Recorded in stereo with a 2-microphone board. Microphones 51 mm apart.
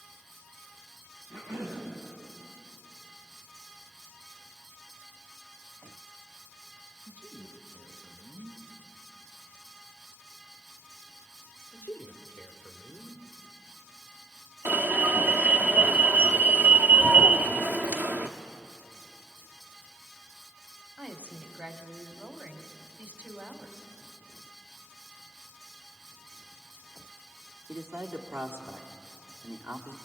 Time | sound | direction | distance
1.3 | a cough | 55° right (ahead or behind) | 6.5 m
7.1 | a man speaking | 30° right (ahead or behind) | 4 m
11.7 | a man speaking | 35° left (ahead or behind) | 2 m
14.7 | an alarm | 45° right (ahead or behind) | 1.1 m
21.0 | a woman speaking | 35° right (ahead or behind) | 2 m
27.7 | a man speaking | 55° right (ahead or behind) | 2 m